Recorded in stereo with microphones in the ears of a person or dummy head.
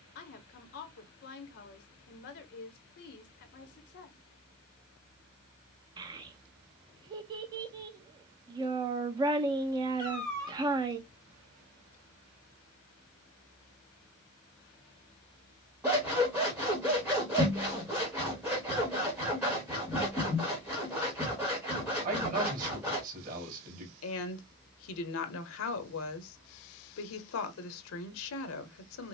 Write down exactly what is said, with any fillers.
I have come off with flying colors, and Mother is pleased at my success. You're running out of time. I know this report, says Alice. Did you? And he did not know how it was, but he thought that a strange shadow had suddenly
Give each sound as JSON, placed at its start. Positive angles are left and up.
{"t": 0.1, "sound": "a woman speaking", "side_deg": 55, "distance_m": 1.0}
{"t": 6.0, "sound": "a child speaking", "side_deg": -25, "distance_m": 0.7}
{"t": 10.0, "sound": "a cat meowing", "side_deg": -50, "distance_m": 3.5}
{"t": 15.8, "sound": "scissors", "side_deg": 0, "distance_m": 1.2}
{"t": 22.0, "sound": "a man speaking", "side_deg": -50, "distance_m": 2.0}
{"t": 24.0, "sound": "a woman speaking", "side_deg": 80, "distance_m": 0.9}